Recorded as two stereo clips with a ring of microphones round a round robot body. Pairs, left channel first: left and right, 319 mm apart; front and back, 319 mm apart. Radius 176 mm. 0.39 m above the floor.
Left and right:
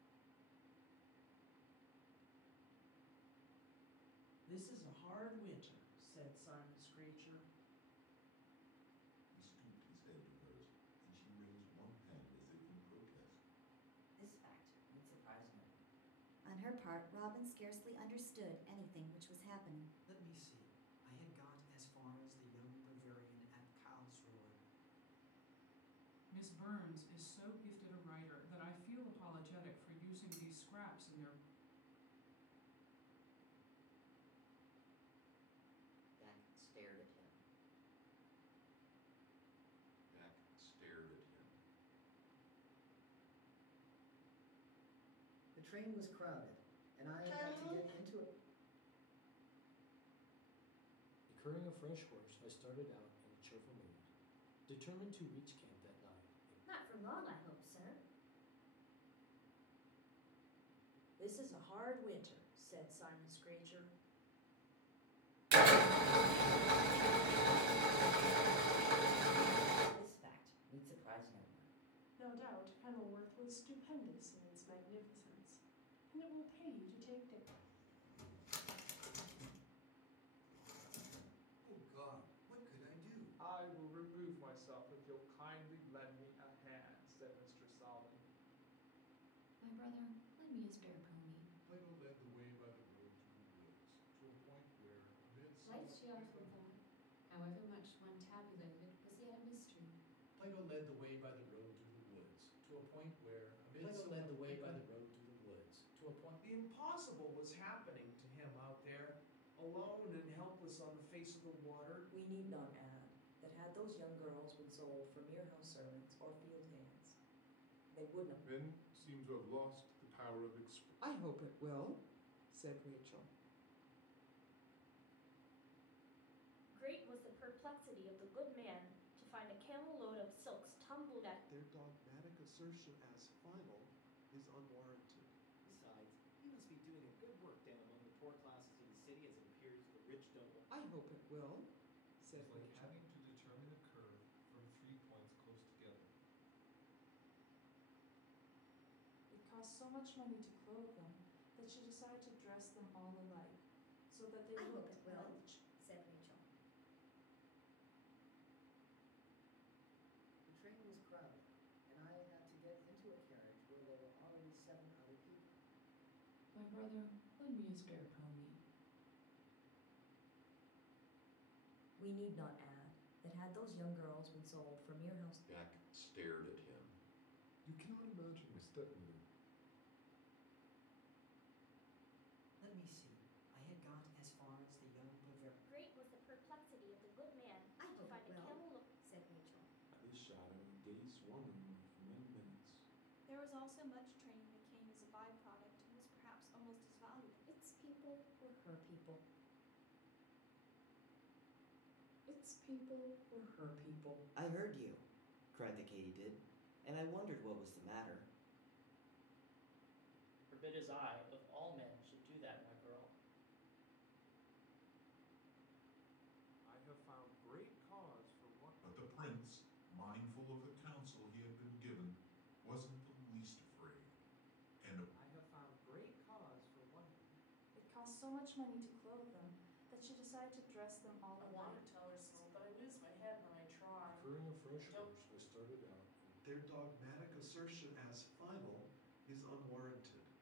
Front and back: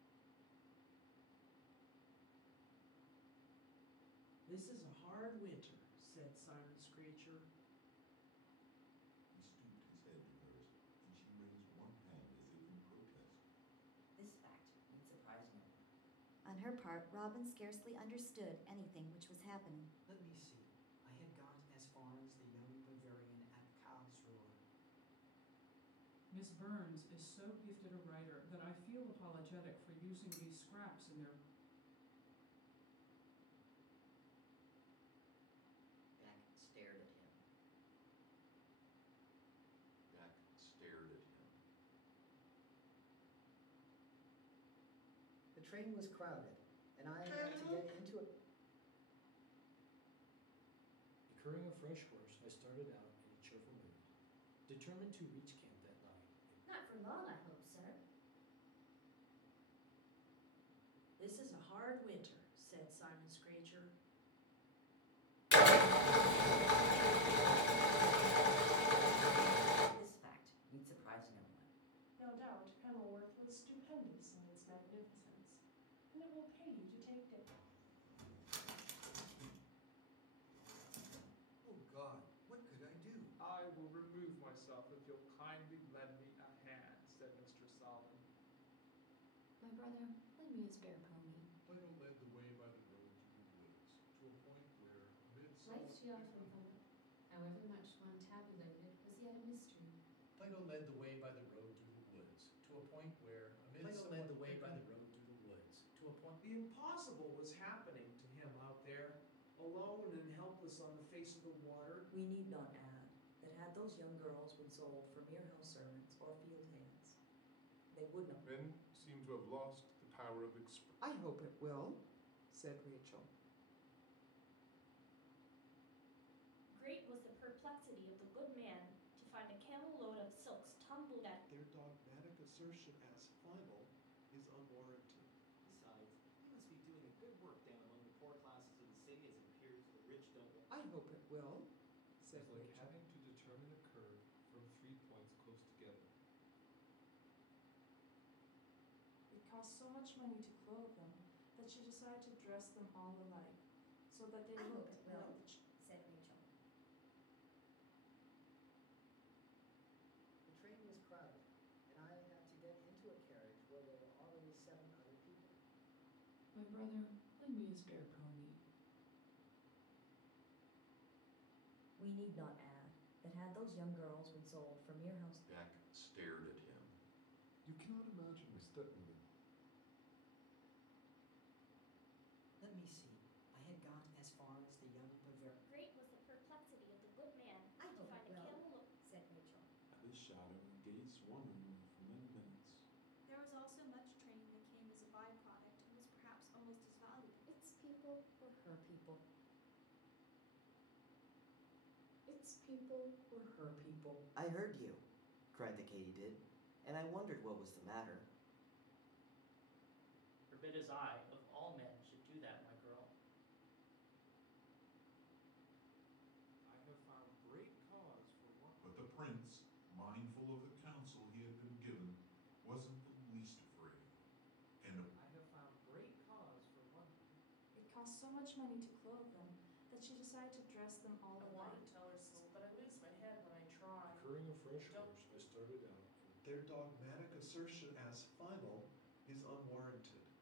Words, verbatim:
"This is a hard winter," said Simon Screecher. He stooped his head to hers, and she raised one hand as if in protest. This fact would surprise no one. On her part, Robin scarcely understood anything which was happening. Let me see. I had gone as far as the young Bavarian at Karlsruhe. Miss Burns is so gifted a writer that I feel apologetic for using these scraps in their... Jack stared at him. Jack stared at him. The train was crowded, and I had to get into it. Incurring a fresh horse, I started out in a cheerful mood, determined to reach camp that night. Not for long, I hope, sir. "This is a hard winter," said Simon Screecher. This fact need surprise no one. No doubt Kenilworth was stupendous in its magnificence, and it will pay you to take it. Oh God, what could I do? "I will remove myself if you'll kindly lend me a hand," said Mister Solomon. "My brother, lend me his bear pony." Plato led the way by the road through the woods, to a point where, amidst... Life she often thought, however much one tabulated, was yet a mystery. Plato led the way by the road through the woods, to a point where, amidst... Plato led the way by the road through the woods, to a point... The impossible was happening to him out there, alone and helpless on the face of the water. We need not add that had those young girls been sold for mere house servants or field hands, they would not. Men seem to have lost the power of expression. "I hope it will," said Rachel. Great was the perplexity of the good man to find a camel load of silks tumbled at... Their dogmatic assertion as final is unwarranted. Besides, we must be doing a good work down among the poor classes of the city as it appears the rich don't... "I hope it will," said Rachel. Like having to determine a curve from three points close together. It costs so much money to clothe them that she decided to dress them all alike, so that they looked well, said Rachel. The train was crowded, and I had to get into a carriage where there were already seven other people. "My brother, lend me his bear pony." We need not add that had those young girls been sold for mere house... Jack stared at him. "You cannot imagine my stepmother." Let me see. I had gone as far as the young Bavarian. Great was the perplexity of the good man I to find a camel, said Rachel. "I shadow days woman for many minutes." There was also much train that came as a byproduct and was perhaps almost as valuable. Its people were her people. Its people were her people. "I heard you," cried the katydid, "and I wondered what was the matter." "Forbid as I, of all men, should do that, my girl." "I have found great cause for what..." But the prince, mindful of the counsel he had been given, wasn't the least afraid. And "I have found great cause for wondering." It cost so much money to clothe them that she decided to dress them all alike. I want to tell her so, but I lose my head when I try. Incurring a fresh horse, I started out. Their dogmatic assertion as final is unwarranted.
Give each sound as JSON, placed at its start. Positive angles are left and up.
{"t": 4.5, "sound": "a woman speaking", "azimuth_deg": 60, "distance_m": 1.9}
{"t": 9.3, "sound": "a man speaking", "azimuth_deg": 90, "distance_m": 2.0}
{"t": 14.2, "sound": "a man speaking", "azimuth_deg": -70, "distance_m": 2.5}
{"t": 16.4, "sound": "a woman speaking", "azimuth_deg": -95, "distance_m": 0.8}
{"t": 20.1, "sound": "a man speaking", "azimuth_deg": 85, "distance_m": 1.3}
{"t": 26.3, "sound": "a woman speaking", "azimuth_deg": 75, "distance_m": 2.0}
{"t": 30.3, "sound": "cutlery clinking", "azimuth_deg": -55, "distance_m": 1.9}
{"t": 36.2, "sound": "a man speaking", "azimuth_deg": -165, "distance_m": 1.6}
{"t": 40.1, "sound": "a man speaking", "azimuth_deg": -105, "distance_m": 1.5}
{"t": 45.6, "sound": "a man speaking", "azimuth_deg": -95, "distance_m": 1.4}
{"t": 47.2, "sound": "a child speaking", "azimuth_deg": 20, "distance_m": 0.7}
{"t": 51.3, "sound": "a man speaking", "azimuth_deg": 150, "distance_m": 0.8}
{"t": 56.7, "sound": "a woman speaking", "azimuth_deg": 130, "distance_m": 2.0}
{"t": 61.2, "sound": "a woman speaking", "azimuth_deg": -165, "distance_m": 1.4}
{"t": 65.5, "sound": "a drill", "azimuth_deg": -45, "distance_m": 1.3}
{"t": 70.0, "sound": "a man speaking", "azimuth_deg": -25, "distance_m": 1.3}
{"t": 72.2, "sound": "a woman speaking", "azimuth_deg": 95, "distance_m": 2.5}
{"t": 77.5, "sound": "a cupboard door", "azimuth_deg": 155, "distance_m": 1.3}
{"t": 81.6, "sound": "a man speaking", "azimuth_deg": -95, "distance_m": 2.0}
{"t": 83.4, "sound": "a woman speaking", "azimuth_deg": -20, "distance_m": 0.8}
{"t": 89.6, "sound": "a woman speaking", "azimuth_deg": -100, "distance_m": 1.4}
{"t": 91.7, "sound": "a man speaking", "azimuth_deg": -65, "distance_m": 1.9}
{"t": 95.6, "sound": "a woman speaking", "azimuth_deg": 125, "distance_m": 2.0}
{"t": 100.4, "sound": "a man speaking", "azimuth_deg": -90, "distance_m": 2.5}
{"t": 103.8, "sound": "a man speaking", "azimuth_deg": 25, "distance_m": 1.1}
{"t": 106.4, "sound": "a woman speaking", "azimuth_deg": 40, "distance_m": 1.7}
{"t": 112.1, "sound": "a woman speaking", "azimuth_deg": -140, "distance_m": 1.2}
{"t": 118.4, "sound": "a man speaking", "azimuth_deg": -90, "distance_m": 1.2}
{"t": 121.0, "sound": "a woman speaking", "azimuth_deg": -125, "distance_m": 0.8}
{"t": 126.7, "sound": "a woman speaking", "azimuth_deg": -165, "distance_m": 1.4}
{"t": 131.5, "sound": "a man speaking", "azimuth_deg": -150, "distance_m": 0.8}
{"t": 135.7, "sound": "a man speaking", "azimuth_deg": 110, "distance_m": 0.9}
{"t": 140.7, "sound": "a woman speaking", "azimuth_deg": -130, "distance_m": 0.8}
{"t": 142.3, "sound": "a man speaking", "azimuth_deg": -125, "distance_m": 1.9}
{"t": 149.3, "sound": "a woman speaking", "azimuth_deg": 40, "distance_m": 1.1}
{"t": 154.6, "sound": "a woman speaking", "azimuth_deg": 130, "distance_m": 1.5}
{"t": 160.5, "sound": "a man speaking", "azimuth_deg": -85, "distance_m": 1.4}
{"t": 166.5, "sound": "a woman speaking", "azimuth_deg": 35, "distance_m": 1.4}
{"t": 172.0, "sound": "a woman speaking", "azimuth_deg": 85, "distance_m": 1.0}
{"t": 175.5, "sound": "a man speaking", "azimuth_deg": 150, "distance_m": 1.4}
{"t": 177.7, "sound": "a man speaking", "azimuth_deg": 60, "distance_m": 0.8}
{"t": 182.6, "sound": "a man speaking", "azimuth_deg": -70, "distance_m": 1.7}
{"t": 185.6, "sound": "a woman speaking", "azimuth_deg": 15, "distance_m": 0.8}
{"t": 187.8, "sound": "a woman speaking", "azimuth_deg": 130, "distance_m": 1.1}
{"t": 189.9, "sound": "a man speaking", "azimuth_deg": -30, "distance_m": 0.8}
{"t": 193.3, "sound": "a woman speaking", "azimuth_deg": 0, "distance_m": 0.9}
{"t": 197.5, "sound": "a woman speaking", "azimuth_deg": 50, "distance_m": 0.8}
{"t": 202.3, "sound": "a woman speaking", "azimuth_deg": -120, "distance_m": 1.7}
{"t": 204.4, "sound": "a man speaking", "azimuth_deg": -120, "distance_m": 0.8}
{"t": 210.5, "sound": "a man speaking", "azimuth_deg": -145, "distance_m": 1.1}
{"t": 216.7, "sound": "a man speaking", "azimuth_deg": 165, "distance_m": 0.8}
{"t": 218.8, "sound": "a man speaking", "azimuth_deg": 95, "distance_m": 1.9}
{"t": 225.1, "sound": "a man speaking", "azimuth_deg": 155, "distance_m": 1.1}
{"t": 227.8, "sound": "a woman speaking", "azimuth_deg": -15, "distance_m": 1.1}
{"t": 231.4, "sound": "a woman speaking", "azimuth_deg": 90, "distance_m": 2.5}
{"t": 234.1, "sound": "a man speaking", "azimuth_deg": -145, "distance_m": 0.9}
{"t": 236.4, "sound": "a man speaking", "azimuth_deg": -60, "distance_m": 2.0}